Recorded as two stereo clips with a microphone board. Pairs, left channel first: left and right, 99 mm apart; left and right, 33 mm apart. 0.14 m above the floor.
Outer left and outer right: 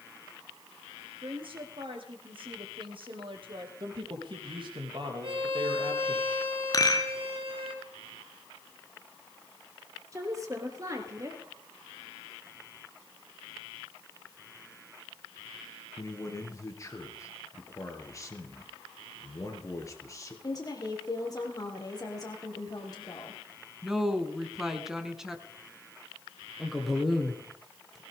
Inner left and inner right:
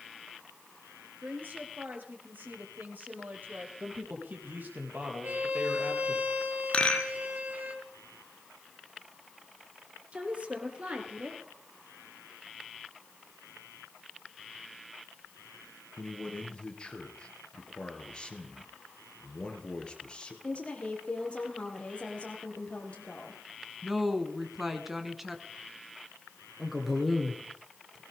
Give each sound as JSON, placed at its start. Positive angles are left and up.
{"t": 1.2, "sound": "a woman speaking", "side_deg": -60, "distance_m": 3.0}
{"t": 3.8, "sound": "a man speaking", "side_deg": -55, "distance_m": 4.0}
{"t": 5.2, "sound": "a violin", "side_deg": -65, "distance_m": 3.5}
{"t": 6.7, "sound": "a rattle", "side_deg": 40, "distance_m": 1.3}
{"t": 10.1, "sound": "a woman speaking", "side_deg": -35, "distance_m": 3.0}
{"t": 16.0, "sound": "a man speaking", "side_deg": 35, "distance_m": 2.5}
{"t": 20.4, "sound": "a woman speaking", "side_deg": 40, "distance_m": 3.5}
{"t": 23.8, "sound": "a woman speaking", "side_deg": -5, "distance_m": 1.4}
{"t": 26.6, "sound": "a man speaking", "side_deg": 0, "distance_m": 2.5}